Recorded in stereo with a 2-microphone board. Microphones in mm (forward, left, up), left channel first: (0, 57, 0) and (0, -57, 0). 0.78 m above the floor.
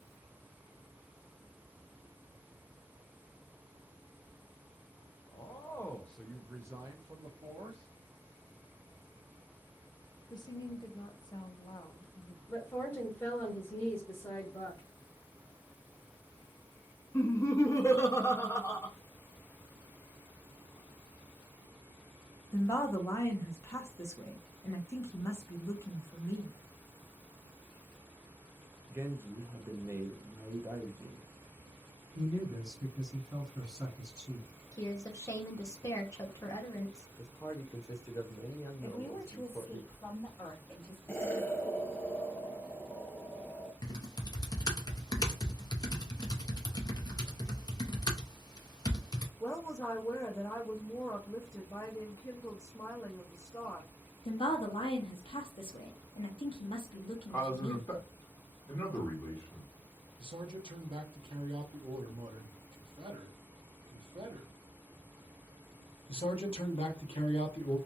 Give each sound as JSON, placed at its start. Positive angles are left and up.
{"t": 5.3, "sound": "a man speaking", "side_deg": 45, "distance_m": 0.7}
{"t": 10.3, "sound": "a woman speaking", "side_deg": 40, "distance_m": 0.6}
{"t": 12.5, "sound": "a woman speaking", "side_deg": 30, "distance_m": 0.9}
{"t": 17.1, "sound": "laughter", "side_deg": 30, "distance_m": 0.5}
{"t": 22.5, "sound": "a woman speaking", "side_deg": 25, "distance_m": 0.8}
{"t": 28.9, "sound": "a man speaking", "side_deg": -20, "distance_m": 0.6}
{"t": 32.1, "sound": "a man speaking", "side_deg": -40, "distance_m": 1.9}
{"t": 34.7, "sound": "a woman speaking", "side_deg": 30, "distance_m": 0.6}
{"t": 37.2, "sound": "a man speaking", "side_deg": 30, "distance_m": 0.5}
{"t": 38.8, "sound": "a woman speaking", "side_deg": 25, "distance_m": 1.2}
{"t": 41.1, "sound": "an explosion", "side_deg": 25, "distance_m": 0.6}
{"t": 43.8, "sound": "typing on a keyboard", "side_deg": 40, "distance_m": 0.5}
{"t": 49.4, "sound": "a woman speaking", "side_deg": 25, "distance_m": 0.5}
{"t": 54.2, "sound": "a woman speaking", "side_deg": 50, "distance_m": 0.8}
{"t": 57.3, "sound": "a man speaking", "side_deg": 25, "distance_m": 1.3}
{"t": 60.2, "sound": "a man speaking", "side_deg": -50, "distance_m": 0.8}
{"t": 66.1, "sound": "a man speaking", "side_deg": 60, "distance_m": 0.9}